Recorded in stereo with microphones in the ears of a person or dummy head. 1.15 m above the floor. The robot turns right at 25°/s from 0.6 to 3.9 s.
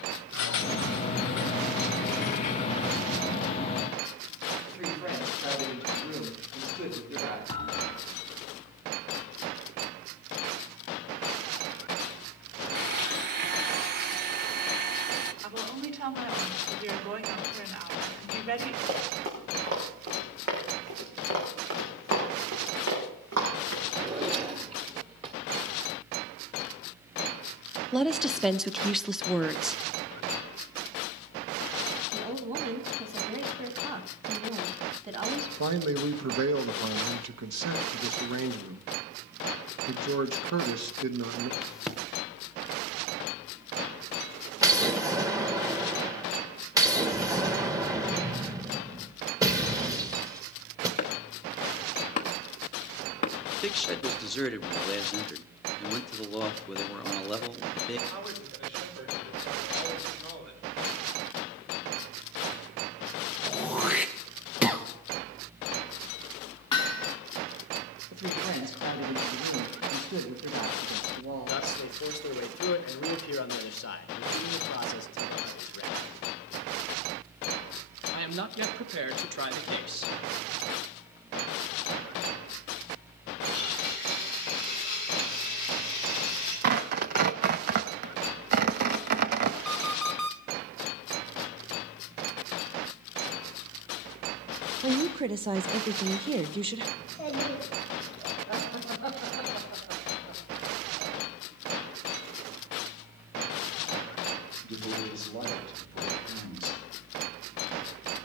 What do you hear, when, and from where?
0.3 s a squeak: 90° left, 0.8 m; by 3.0 s 145° left, 0.8 m
4.7 s a woman speaking: 90° right, 6 m
7.5 s a thud: 30° left (ahead or behind), 2 m
12.8 s a blender: 50° right (ahead or behind), 0.5 m
15.4 s a woman speaking: 60° right (ahead or behind), 3 m
18.8 s running footsteps: 30° right (ahead or behind), 4.5 m; by 23.9 s 75° right (ahead or behind), 6 m
23.9 s a drawer: 40° right (ahead or behind), 1.5 m
27.9 s a woman speaking: 5° right (ahead or behind), 0.5 m
32.1 s a woman speaking: 35° right (ahead or behind), 2 m
35.6 s a man speaking: 80° right, 1.1 m
41.6 s a crack: centre (ahead or behind), 0.9 m
44.6 s an explosion: 20° right (ahead or behind), 1.1 m
51.0 s chopping: 45° left (ahead or behind), 0.9 m
53.5 s a man speaking: centre (ahead or behind), 0.6 m
58.1 s a man speaking: 80° right, 5.5 m
63.5 s throat clearing: 5° right (ahead or behind), 0.8 m
66.7 s hammering: 30° left (ahead or behind), 3 m
68.1 s a woman speaking: 70° right (ahead or behind), 1.3 m
71.5 s a man speaking: 70° left (ahead or behind), 1.1 m
78.1 s a woman speaking: 65° right (ahead or behind), 1.2 m
83.5 s a blender: 30° right (ahead or behind), 8.5 m
86.6 s tearing paper: 50° right (ahead or behind), 0.5 m
89.7 s an alarm clock: 5° left (ahead or behind), 0.8 m
94.8 s a woman speaking: 20° right (ahead or behind), 0.5 m
97.0 s a child speaking: centre (ahead or behind), 3.5 m
98.5 s laughter: 85° right, 2 m
104.6 s a man speaking: 60° right (ahead or behind), 6 m